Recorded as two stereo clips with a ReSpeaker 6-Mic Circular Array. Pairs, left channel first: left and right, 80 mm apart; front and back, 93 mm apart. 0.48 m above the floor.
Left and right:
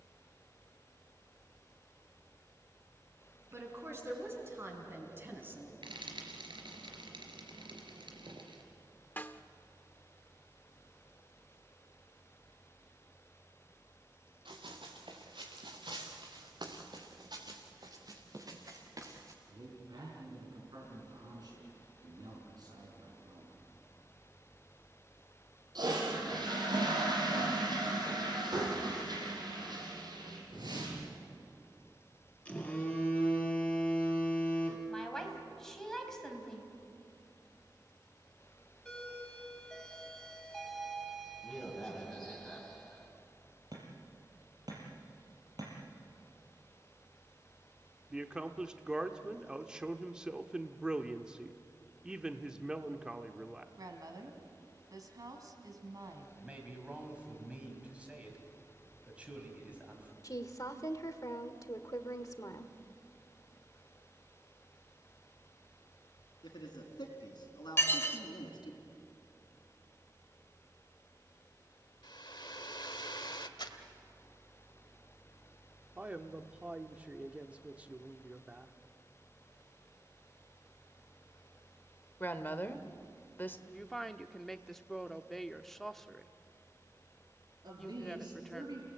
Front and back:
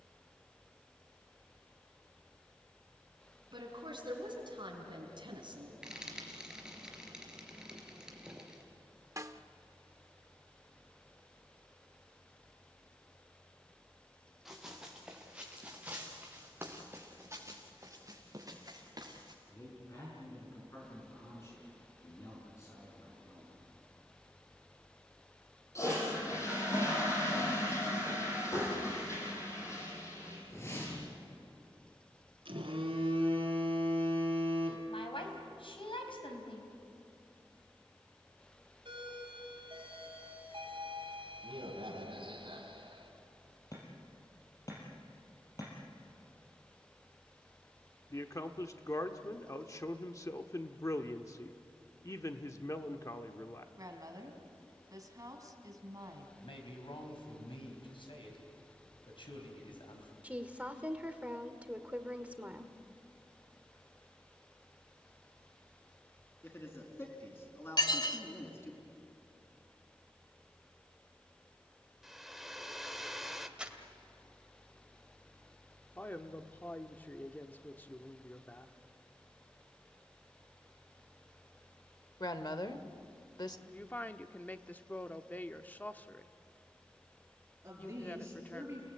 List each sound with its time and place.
3.5 s a woman speaking: 145° right, 5.5 m; by 5.7 s 155° right, 3.5 m
5.8 s frying: 95° right, 3 m
9.2 s a snare drum: 145° left, 0.8 m
14.4 s running footsteps: 95° right, 4 m; by 19.4 s 135° right, 4.5 m
19.5 s a man speaking: 60° right, 5.5 m
25.8 s a toilet flushing: 60° right, 6 m
30.5 s a whoosh: 60° right, 7 m
32.5 s a phone buzzing: 165° left, 3 m
34.9 s a woman speaking: 5° left, 4 m
38.9 s a doorbell: 175° left, 3.5 m
43.7 s hammering: 50° right, 5 m
48.1 s a man speaking: 15° right, 1.0 m
53.8 s a woman speaking: 130° right, 3 m
56.4 s a man speaking: 15° right, 4 m
60.2 s a woman speaking: 110° left, 1.4 m
66.4 s a man speaking: 65° left, 4 m
67.8 s dishes clattering: 35° left, 1.3 m
72.0 s a hair dryer: 95° left, 1.0 m
73.6 s crumpling: 100° left, 1.8 m
76.0 s a man speaking: 40° right, 1.0 m
82.2 s a woman speaking: 30° left, 1.3 m
83.7 s a woman speaking: 10° left, 0.7 m
87.6 s a woman speaking: 115° right, 7.5 m